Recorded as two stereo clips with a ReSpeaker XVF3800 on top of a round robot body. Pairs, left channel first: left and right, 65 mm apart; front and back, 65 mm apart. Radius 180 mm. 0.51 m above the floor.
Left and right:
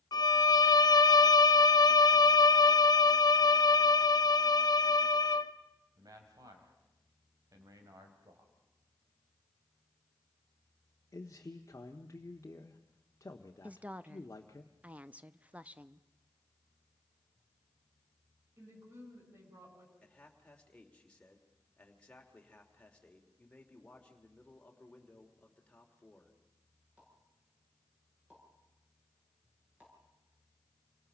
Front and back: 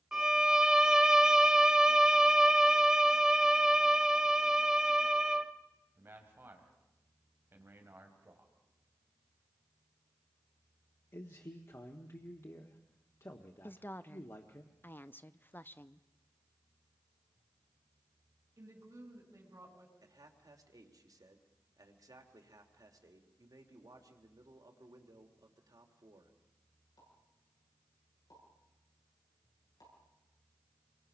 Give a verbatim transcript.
Matt Farr and Reynard Brock. Is he kind to you, dear? Tell me that. His daughter. You like him? I answered, flushing. In the glue that they brought with them. At half past eight, she said. At exactly half past eight, you may be watching the middle upper window of the top floor.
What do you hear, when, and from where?
0.1 s a violin: 100° left, 0.8 m
6.0 s a man speaking: 120° right, 4 m
11.1 s a man speaking: 45° left, 1.5 m
13.6 s a woman speaking: 35° right, 1.0 m
18.6 s a woman speaking: 140° right, 7 m
20.0 s a man speaking: 160° left, 3 m
27.0 s a pop: 20° right, 9.5 m